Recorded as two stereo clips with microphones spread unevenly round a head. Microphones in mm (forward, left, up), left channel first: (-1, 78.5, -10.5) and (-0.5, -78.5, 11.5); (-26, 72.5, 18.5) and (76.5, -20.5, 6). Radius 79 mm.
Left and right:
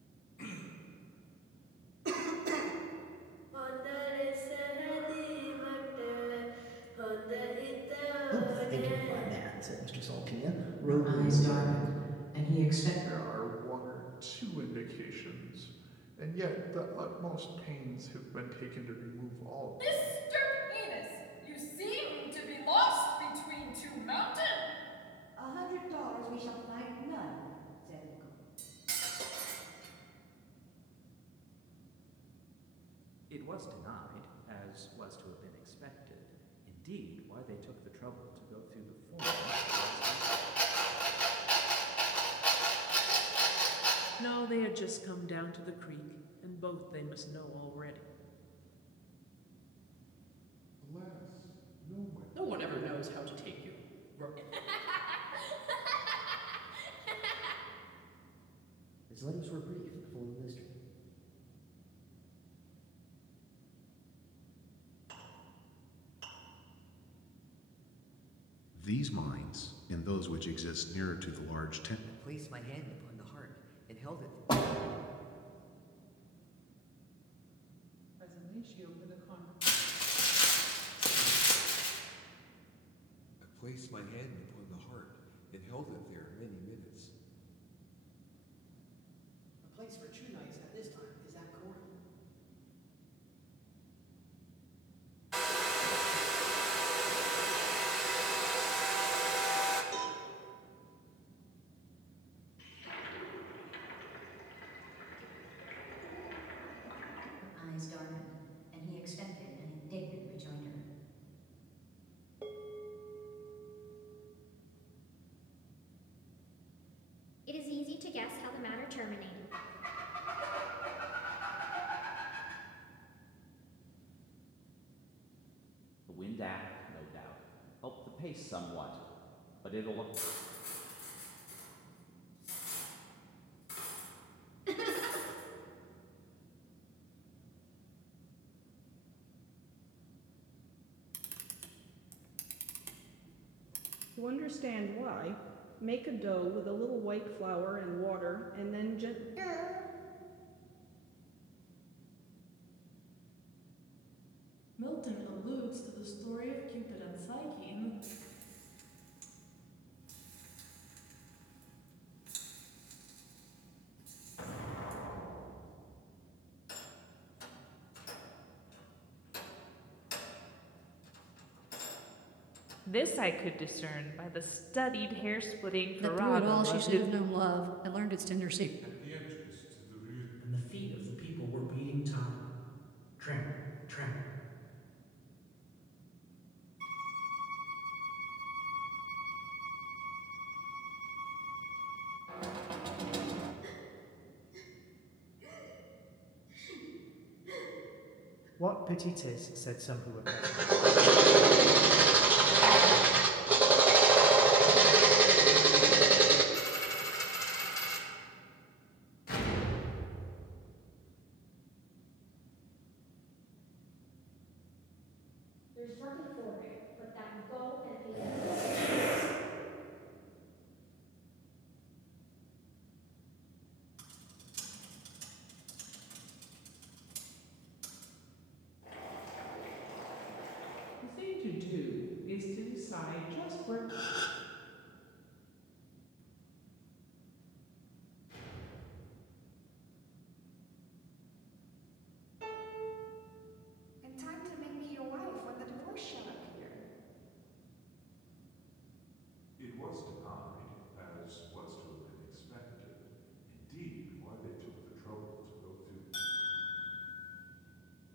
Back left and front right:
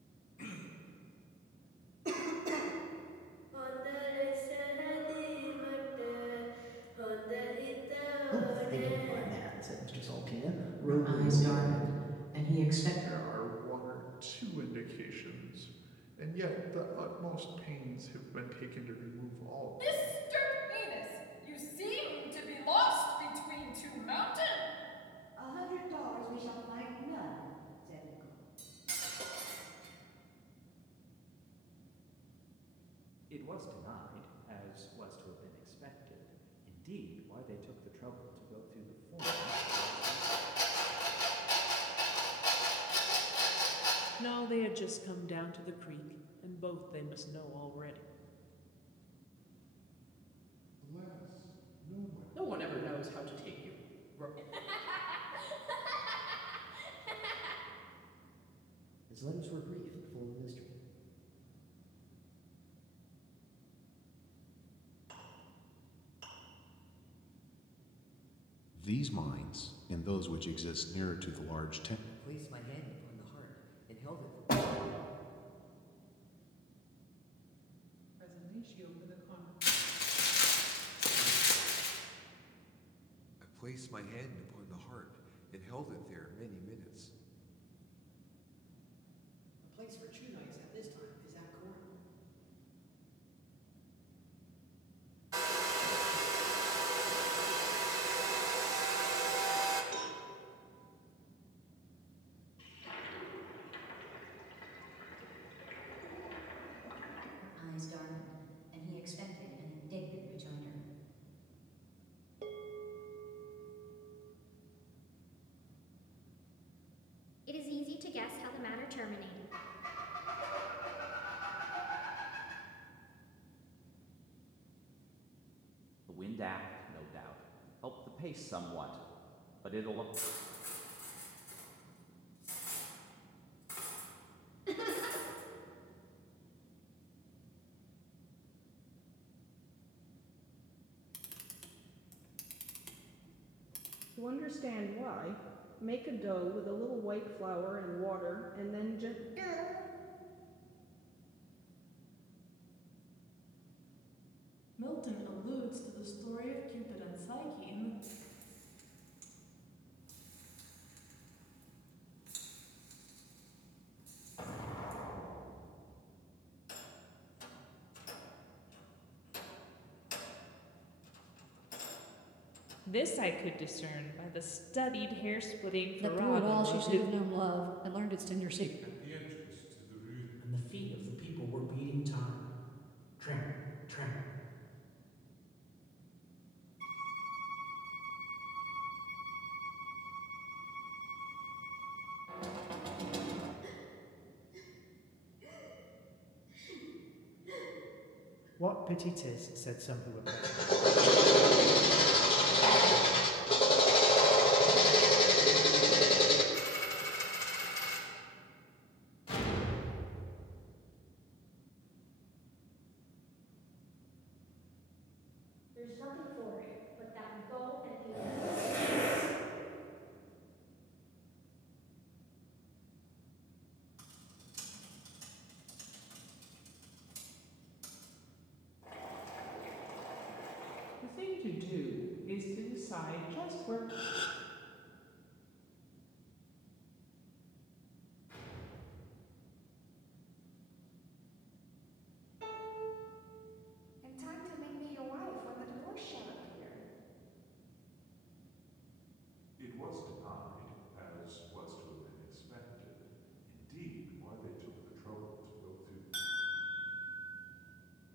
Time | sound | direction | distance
0.4 | throat clearing | 125° left | 1.7 m
2.0 | a cough | 90° right | 2.5 m
3.5 | singing | 60° right | 3.5 m
8.3 | a man speaking | 120° right | 1.6 m
10.9 | a woman speaking | 25° left | 2.5 m
13.0 | a man speaking | 30° right | 1.4 m
19.8 | a shout | 115° left | 2.5 m
25.4 | a woman speaking | 65° right | 1.9 m
28.6 | cutlery clinking | 95° right | 2.0 m
33.3 | a man speaking | 90° right | 0.8 m
39.2 | an alarm clock | straight behind | 1.6 m
44.2 | a woman speaking | 110° left | 0.7 m
50.8 | a man speaking | 25° right | 1.5 m
52.4 | a woman speaking | 125° right | 1.8 m
54.4 | laughter | 120° right | 1.6 m
59.1 | a man speaking | 15° right | 1.0 m
65.1 | a clink | 80° right | 3.5 m
68.8 | a man speaking | 90° left | 0.5 m
72.1 | a man speaking | straight behind | 1.0 m
74.5 | a door slam | 155° left | 1.5 m
78.2 | a woman speaking | 40° right | 2.5 m
79.6 | crumpling | 150° left | 1.4 m
83.4 | a man speaking | 55° left | 0.7 m
89.6 | a man speaking | 20° right | 3.5 m
95.3 | a hair dryer | 25° right | 1.0 m
99.9 | a cowbell | 40° right | 1.5 m
102.6 | a toilet flushing | 100° left | 1.8 m
107.4 | a woman speaking | 10° left | 4.5 m
112.4 | a bell | 15° right | 0.9 m
117.5 | a woman speaking | 130° left | 1.1 m
119.5 | a squeak | 170° left | 1.5 m
126.1 | a man speaking | 25° left | 0.7 m
130.1 | cutlery clinking | 70° left | 4 m
134.7 | laughter | 110° right | 1.4 m
141.1 | a camera shutter | 140° right | 0.9 m
144.2 | a woman speaking | 115° right | 0.5 m
149.4 | a child speaking | 25° right | 1.3 m
154.8 | a woman speaking | 120° left | 2.5 m
158.0 | frying | 80° right | 2.5 m
164.4 | an explosion | 80° left | 1.2 m
166.7 | a rattle | 120° left | 1.1 m
172.9 | a woman speaking | 175° left | 0.6 m
176.0 | a woman speaking | 100° right | 0.6 m
178.8 | a man speaking | 50° right | 4 m
180.4 | a man speaking | 90° left | 3 m
186.8 | a violin | 85° right | 1.4 m
192.3 | knocking | 90° right | 0.9 m
193.6 | a gasp | 85° right | 3.5 m
198.6 | a man speaking | 150° left | 0.7 m
200.3 | a drill | 165° right | 0.8 m
206.5 | a dropped coin | 150° left | 1.7 m
209.3 | an explosion | 110° left | 1.5 m
215.8 | a woman speaking | 30° left | 3 m
218.1 | a zipper | 65° left | 4.5 m
224.0 | typing on a keyboard | 110° right | 3 m
228.8 | boiling | 65° left | 3.5 m
231.0 | a woman speaking | 65° left | 1.2 m
233.9 | a gasp | 150° left | 0.6 m
238.3 | an explosion | 60° left | 4 m
242.4 | a piano | 55° right | 4 m
244.0 | a woman speaking | 110° right | 3.5 m
249.6 | a man speaking | 20° left | 3 m
256.1 | a bell | 35° left | 2.5 m